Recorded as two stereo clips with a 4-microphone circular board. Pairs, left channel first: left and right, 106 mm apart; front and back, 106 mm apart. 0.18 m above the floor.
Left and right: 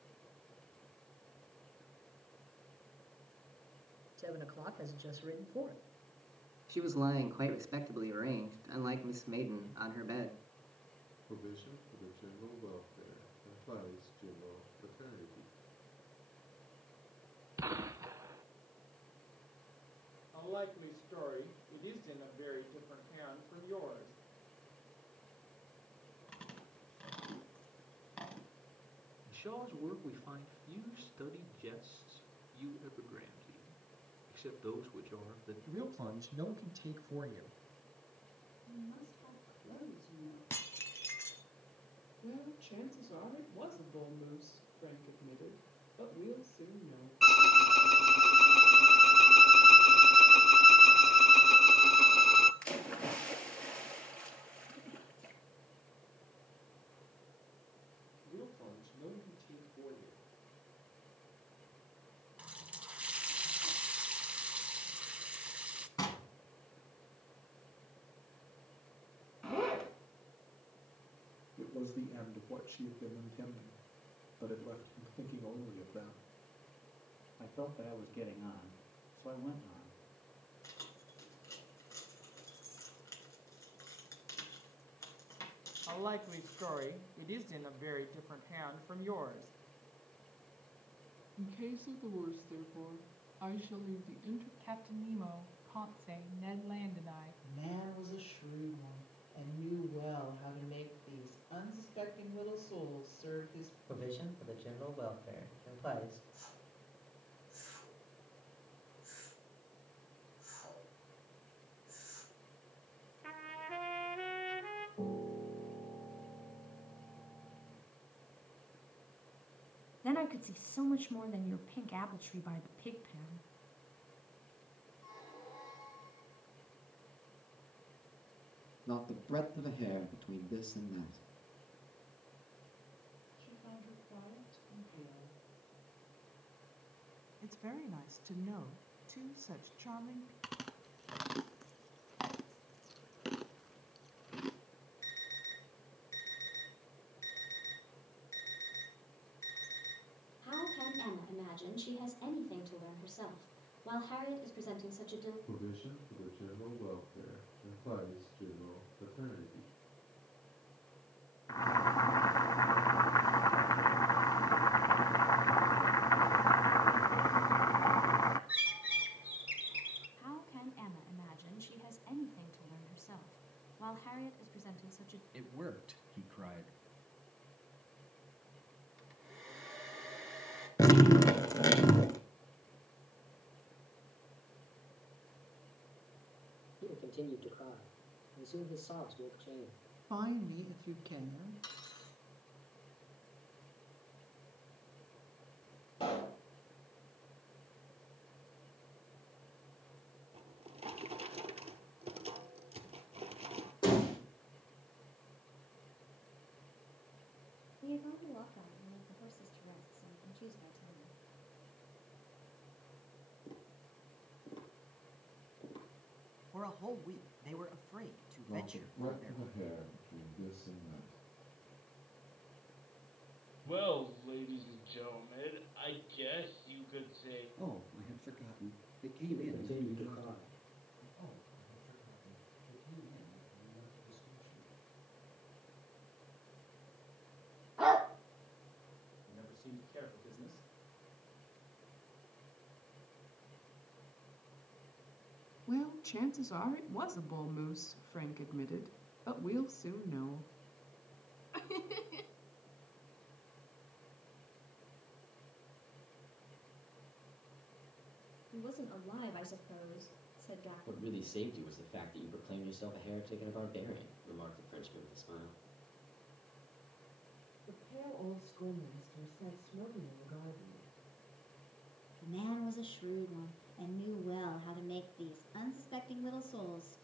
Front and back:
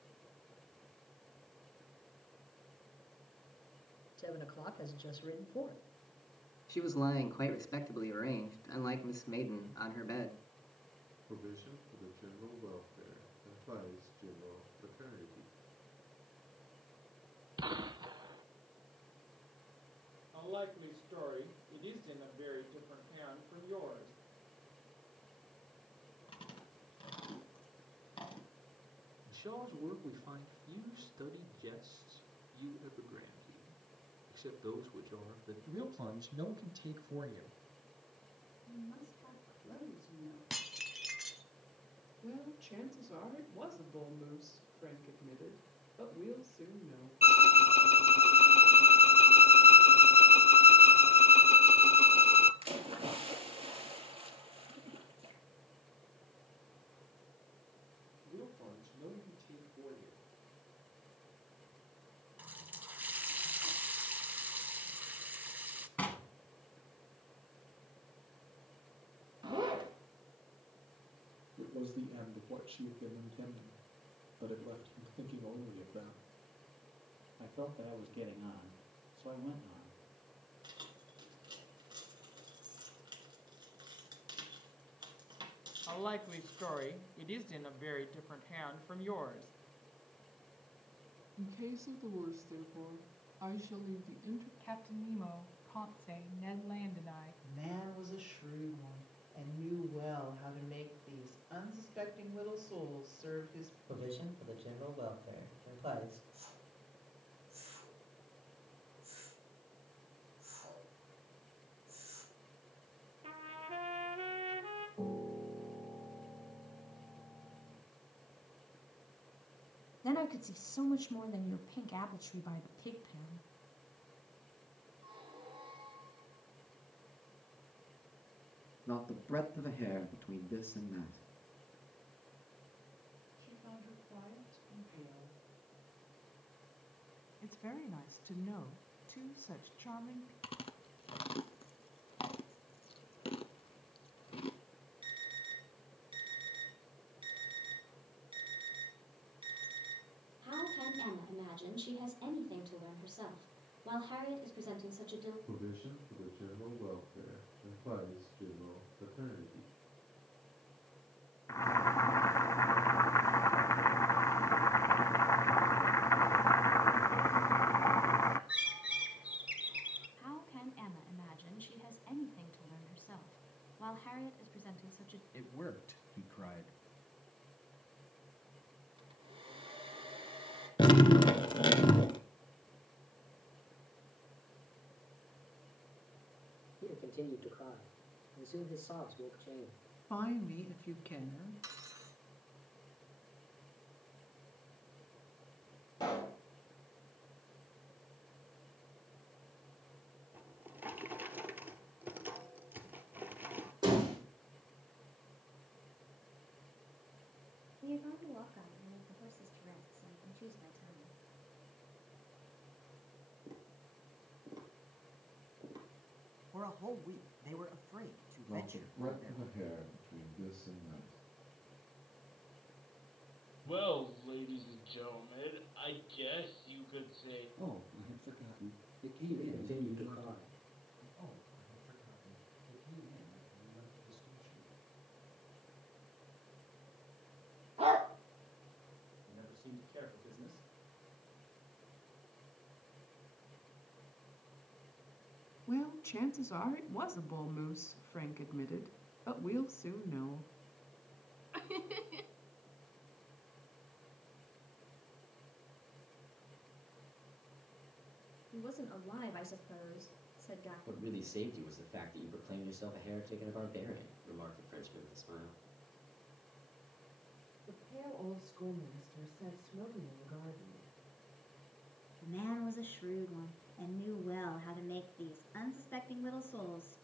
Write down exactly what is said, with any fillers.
Seven o'clock has just ridden forth. She was lying quite respectably arranged, unlike Miss Maiden, on her bed. Provision for the general welfare and vice general fraternity. A likely story. It is in a very different hand from yours. In Shaw's work we find few studied jests, few epigrams, except those which are the real puns no one can take for you. You must have clothes, you know. Well, chances are it was a bull moose, Frank admitted, but we'll soon know. Real puns no one can take for you. It was the end of what she had been intending, but it left me thinking only of them. I felt that I was getting on, so I went on. A likely story. It is in a very different hand from yours. In case of the worst, therefore, I shall leave the inter- Captain Nemo, Conseil, Ned Land, and I. The man was a shrewd one, and knew well how to make these unsuspecting little souls serve his provision for the general welfare and vice. Then I could see so much more than your pink apple tree by the pig pen. Not the breadth of a hair between this and that. She found her quiet and glad. It's very nice to know two such charming people. How can Emma imagine she has anything to learn herself, while Harriet is presenting such a del- provision for the general welfare and vice general fraternity. How can Emma imagine she has anything to learn herself, while Harriet is presenting such a... It worked, he cried. Peter continued to cry, and soon his sobs woke Jane. Find me if you can. We have only walk on and leave the horses to rest, so I can choose my time. For a whole week, they were afraid to venture for their hair between this and that. Well, ladies and gentlemen, I guess you could say... Oh, I had forgotten that you continued to cry. Oh, I had forgotten that you men are coming up to the station. You never seem to care for business. Well, chances are it was a bull moose, Frank admitted, but we'll soon know. He wasn't alive, I suppose, said Guy. What really saved you was the fact that you proclaimed yourself a heretic and a barbarian, remarked the Frenchman with a smile. The pale old schoolmaster sat smoking in the garden. The man was a shrewd one, and knew well how to make these unsuspecting little souls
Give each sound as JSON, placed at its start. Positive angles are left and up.
{"t": 4.2, "sound": "a man speaking", "azimuth_deg": -35, "distance_m": 1.9}
{"t": 6.7, "sound": "a man speaking", "azimuth_deg": -40, "distance_m": 1.8}
{"t": 11.3, "sound": "a man speaking", "azimuth_deg": 125, "distance_m": 3.0}
{"t": 17.6, "sound": "a gunshot", "azimuth_deg": -145, "distance_m": 0.6}
{"t": 20.3, "sound": "a woman speaking", "azimuth_deg": 140, "distance_m": 4.5}
{"t": 26.3, "sound": "chewing", "azimuth_deg": 15, "distance_m": 2.5}
{"t": 29.2, "sound": "a man speaking", "azimuth_deg": -160, "distance_m": 1.9}
{"t": 35.7, "sound": "a man speaking", "azimuth_deg": -140, "distance_m": 1.8}
{"t": 38.7, "sound": "a woman speaking", "azimuth_deg": 60, "distance_m": 6.5}
{"t": 40.5, "sound": "dishes clattering", "azimuth_deg": 95, "distance_m": 1.0}
{"t": 42.2, "sound": "a woman speaking", "azimuth_deg": 95, "distance_m": 5.0}
{"t": 47.2, "sound": "a violin", "azimuth_deg": 0, "distance_m": 0.5}
{"t": 52.6, "sound": "a splash", "azimuth_deg": 170, "distance_m": 2.5}
{"t": 58.2, "sound": "a man speaking", "azimuth_deg": 135, "distance_m": 3.5}
{"t": 62.4, "sound": "a running tap", "azimuth_deg": -145, "distance_m": 0.7}
{"t": 66.0, "sound": "knocking", "azimuth_deg": 70, "distance_m": 1.6}
{"t": 69.4, "sound": "a zipper", "azimuth_deg": 175, "distance_m": 2.0}
{"t": 71.6, "sound": "a man speaking", "azimuth_deg": 155, "distance_m": 4.0}
{"t": 77.4, "sound": "a man speaking", "azimuth_deg": 155, "distance_m": 4.0}
{"t": 80.6, "sound": "keys jangling", "azimuth_deg": 145, "distance_m": 2.0}
{"t": 85.9, "sound": "a woman speaking", "azimuth_deg": -70, "distance_m": 1.2}
{"t": 91.4, "sound": "a woman speaking", "azimuth_deg": -150, "distance_m": 1.5}
{"t": 94.6, "sound": "a woman speaking", "azimuth_deg": -45, "distance_m": 1.2}
{"t": 97.4, "sound": "a woman speaking", "azimuth_deg": 100, "distance_m": 5.5}
{"t": 103.9, "sound": "a man speaking", "azimuth_deg": 170, "distance_m": 5.0}
{"t": 106.3, "sound": "a whoosh", "azimuth_deg": 165, "distance_m": 7.0}
{"t": 113.2, "sound": "a trumpet", "azimuth_deg": 175, "distance_m": 1.0}
{"t": 115.0, "sound": "a piano", "azimuth_deg": 120, "distance_m": 5.0}
{"t": 120.0, "sound": "a woman speaking", "azimuth_deg": 25, "distance_m": 1.2}
{"t": 125.0, "sound": "a squeak", "azimuth_deg": 145, "distance_m": 2.0}
{"t": 128.9, "sound": "a man speaking", "azimuth_deg": 65, "distance_m": 3.0}
{"t": 133.4, "sound": "a woman speaking", "azimuth_deg": 125, "distance_m": 4.0}
{"t": 137.4, "sound": "a woman speaking", "azimuth_deg": -50, "distance_m": 1.1}
{"t": 140.4, "sound": "chewing", "azimuth_deg": 0, "distance_m": 0.6}
{"t": 145.0, "sound": "an alarm", "azimuth_deg": 150, "distance_m": 3.5}
{"t": 150.4, "sound": "a woman speaking", "azimuth_deg": 135, "distance_m": 5.5}
{"t": 155.5, "sound": "a man speaking", "azimuth_deg": 110, "distance_m": 4.5}
{"t": 161.5, "sound": "boiling", "azimuth_deg": 50, "distance_m": 0.6}
{"t": 168.5, "sound": "a bird", "azimuth_deg": -125, "distance_m": 1.6}
{"t": 170.2, "sound": "a woman speaking", "azimuth_deg": 55, "distance_m": 1.6}
{"t": 175.3, "sound": "a man speaking", "azimuth_deg": -20, "distance_m": 1.4}
{"t": 179.0, "sound": "a hair dryer", "azimuth_deg": 175, "distance_m": 3.0}
{"t": 180.8, "sound": "dripping", "azimuth_deg": 35, "distance_m": 0.9}
{"t": 186.8, "sound": "a man speaking", "azimuth_deg": 65, "distance_m": 5.0}
{"t": 190.1, "sound": "a woman speaking", "azimuth_deg": -65, "distance_m": 1.5}
{"t": 191.6, "sound": "cutlery clinking", "azimuth_deg": 130, "distance_m": 1.4}
{"t": 196.0, "sound": "a pop", "azimuth_deg": 55, "distance_m": 4.0}
{"t": 200.3, "sound": "a drawer", "azimuth_deg": -110, "distance_m": 1.1}
{"t": 203.8, "sound": "a door slam", "azimuth_deg": 135, "distance_m": 8.0}
{"t": 207.8, "sound": "a woman speaking", "azimuth_deg": 115, "distance_m": 3.5}
{"t": 213.5, "sound": "tapping", "azimuth_deg": 130, "distance_m": 3.0}
{"t": 216.5, "sound": "a man speaking", "azimuth_deg": -165, "distance_m": 1.1}
{"t": 218.5, "sound": "a man speaking", "azimuth_deg": 90, "distance_m": 4.5}
{"t": 223.7, "sound": "laughter", "azimuth_deg": 35, "distance_m": 2.5}
{"t": 227.6, "sound": "a man speaking", "azimuth_deg": 180, "distance_m": 4.0}
{"t": 229.3, "sound": "a man speaking", "azimuth_deg": 120, "distance_m": 3.5}
{"t": 231.2, "sound": "a man speaking", "azimuth_deg": 95, "distance_m": 7.0}
{"t": 237.8, "sound": "a dog barking", "azimuth_deg": -175, "distance_m": 2.0}
{"t": 239.2, "sound": "a man speaking", "azimuth_deg": 135, "distance_m": 7.0}
{"t": 245.7, "sound": "a woman speaking", "azimuth_deg": 50, "distance_m": 1.3}
{"t": 251.5, "sound": "laughter", "azimuth_deg": 120, "distance_m": 1.1}
{"t": 258.5, "sound": "a woman speaking", "azimuth_deg": 55, "distance_m": 3.5}
{"t": 260.9, "sound": "a man speaking", "azimuth_deg": 120, "distance_m": 4.5}
{"t": 267.7, "sound": "a woman speaking", "azimuth_deg": 100, "distance_m": 6.5}
{"t": 272.2, "sound": "a woman speaking", "azimuth_deg": 65, "distance_m": 2.5}